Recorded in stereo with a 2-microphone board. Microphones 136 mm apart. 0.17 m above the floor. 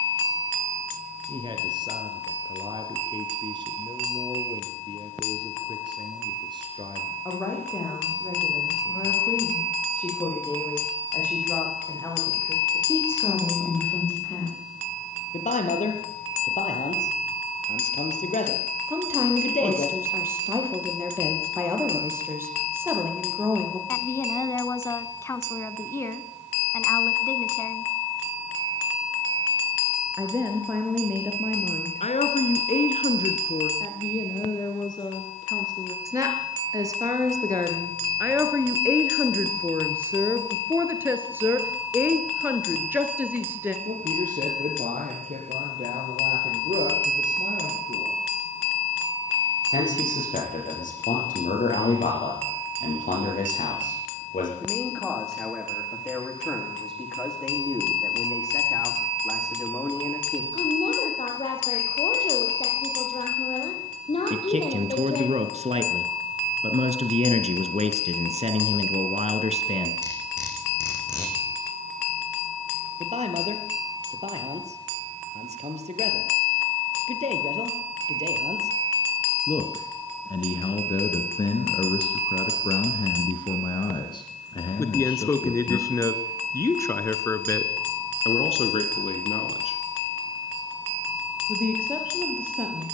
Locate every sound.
1.3 s a man speaking: 35° right (ahead or behind), 3.5 m
7.2 s a woman speaking: 15° left (ahead or behind), 10 m
12.9 s a woman speaking: 15° left (ahead or behind), 9.5 m
15.3 s a man speaking: 60° left (ahead or behind), 4.5 m
18.9 s a woman speaking: 15° right (ahead or behind), 5 m
23.9 s a woman speaking: 20° left (ahead or behind), 1.4 m
30.2 s a woman speaking: 15° right (ahead or behind), 2.5 m
32.0 s a woman speaking: 55° left (ahead or behind), 2.5 m
33.8 s a woman speaking: 30° left (ahead or behind), 2.5 m
36.0 s a woman speaking: 25° right (ahead or behind), 3.5 m
38.2 s a woman speaking: 15° right (ahead or behind), 2.5 m
43.9 s a man speaking: 75° right (ahead or behind), 5.5 m
49.7 s a man speaking: 70° left (ahead or behind), 8.5 m
54.6 s a man speaking: 5° left (ahead or behind), 9.5 m
60.5 s a woman speaking: 45° left (ahead or behind), 5.5 m
64.3 s a man speaking: 55° right (ahead or behind), 2.0 m
70.0 s cutlery clinking: 5° right (ahead or behind), 5.5 m
73.0 s a man speaking: 55° right (ahead or behind), 3 m
79.5 s a man speaking: 35° left (ahead or behind), 2 m
84.8 s a man speaking: 20° left (ahead or behind), 1.7 m
88.2 s a man speaking: 45° left (ahead or behind), 2 m
91.5 s a woman speaking: 15° right (ahead or behind), 4.5 m